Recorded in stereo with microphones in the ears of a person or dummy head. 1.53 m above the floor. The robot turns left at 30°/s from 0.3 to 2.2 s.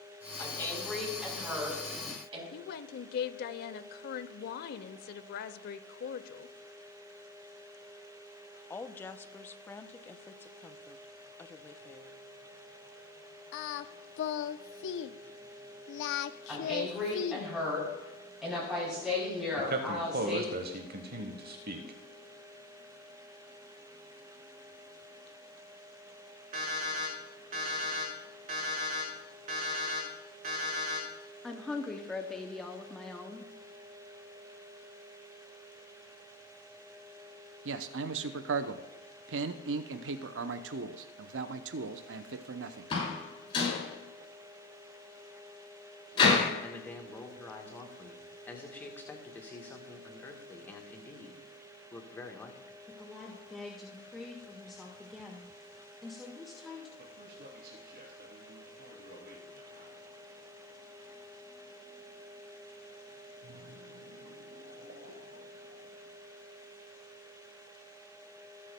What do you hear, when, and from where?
0.4 s a woman speaking: 20° left, 4.5 m; by 2.4 s 35° right, 4.5 m
2.5 s a woman speaking: 55° left (ahead or behind), 0.7 m
8.7 s a woman speaking: 10° left (ahead or behind), 0.7 m
13.5 s singing: 70° left (ahead or behind), 0.5 m
16.5 s a woman speaking: centre (ahead or behind), 3.5 m
19.6 s a man speaking: 45° right (ahead or behind), 1.1 m
26.5 s an alarm clock: 40° right (ahead or behind), 2 m
31.4 s a woman speaking: 5° left (ahead or behind), 0.6 m
37.6 s a man speaking: 75° right (ahead or behind), 0.7 m
42.9 s a door slam: 30° left (ahead or behind), 6 m
46.6 s a man speaking: 15° left (ahead or behind), 1.3 m
52.9 s a woman speaking: centre (ahead or behind), 1.4 m
57.0 s a man speaking: 75° right (ahead or behind), 2.5 m
63.4 s a splash: 65° right (ahead or behind), 1.9 m